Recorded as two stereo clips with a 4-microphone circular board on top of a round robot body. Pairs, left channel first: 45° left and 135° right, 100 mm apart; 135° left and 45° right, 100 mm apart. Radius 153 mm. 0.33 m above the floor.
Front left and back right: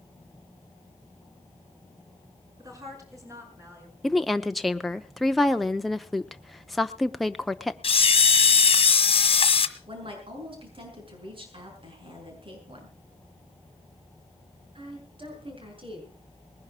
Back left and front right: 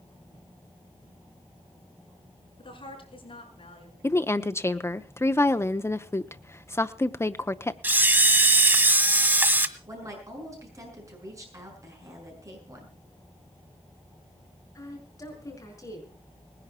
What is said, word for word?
The heart is not malleable. In the antechamber, three violins and a flute softly played quartets. One might almost be tempted to reach out a hand and take one. I don't think I do.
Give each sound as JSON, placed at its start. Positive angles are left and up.
{"t": 2.6, "sound": "a woman speaking", "azimuth_deg": 170, "distance_m": 6.5}
{"t": 4.0, "sound": "a woman speaking", "azimuth_deg": 135, "distance_m": 0.8}
{"t": 7.8, "sound": "a camera shutter", "azimuth_deg": 25, "distance_m": 1.4}
{"t": 9.9, "sound": "a woman speaking", "azimuth_deg": -100, "distance_m": 6.0}
{"t": 14.8, "sound": "a woman speaking", "azimuth_deg": -165, "distance_m": 5.0}